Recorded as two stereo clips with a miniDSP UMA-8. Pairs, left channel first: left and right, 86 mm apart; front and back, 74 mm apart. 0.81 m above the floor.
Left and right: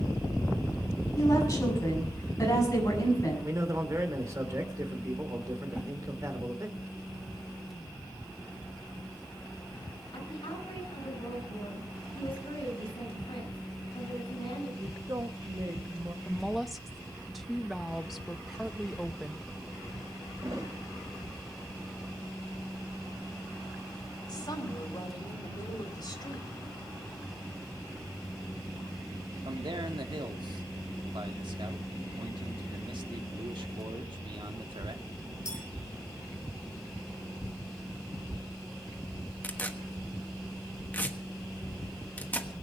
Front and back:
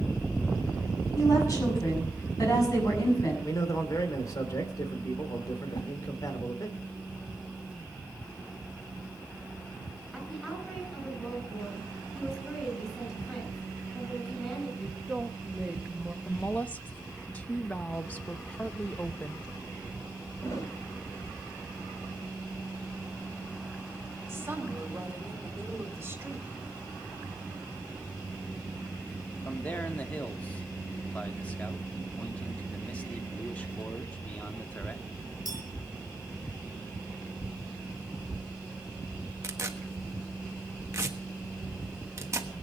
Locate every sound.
1.2 s a woman speaking: 40° left, 7.5 m
3.4 s a man speaking: 35° right, 2.5 m
5.7 s a whoosh: 5° right, 1.5 m
10.1 s a woman speaking: 85° left, 10 m
14.8 s a woman speaking: 110° right, 1.1 m
16.2 s a woman speaking: straight ahead, 0.7 m
20.4 s a thud: 40° right, 6.5 m
24.3 s a woman speaking: 125° left, 2.5 m
29.4 s a man speaking: 70° right, 1.6 m
35.5 s a clink: 35° left, 8.5 m
39.4 s tearing paper: 150° left, 1.3 m